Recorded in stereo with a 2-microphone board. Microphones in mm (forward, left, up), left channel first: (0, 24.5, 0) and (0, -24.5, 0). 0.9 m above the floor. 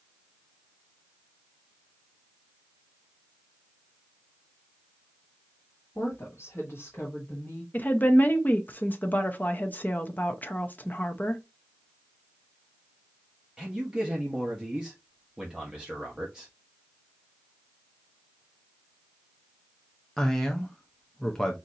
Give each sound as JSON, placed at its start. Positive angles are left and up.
{"t": 6.0, "sound": "a woman speaking", "side_deg": 65, "distance_m": 1.2}
{"t": 7.7, "sound": "a woman speaking", "side_deg": 40, "distance_m": 0.6}
{"t": 13.6, "sound": "a man speaking", "side_deg": -10, "distance_m": 1.0}
{"t": 20.2, "sound": "a man speaking", "side_deg": 10, "distance_m": 0.6}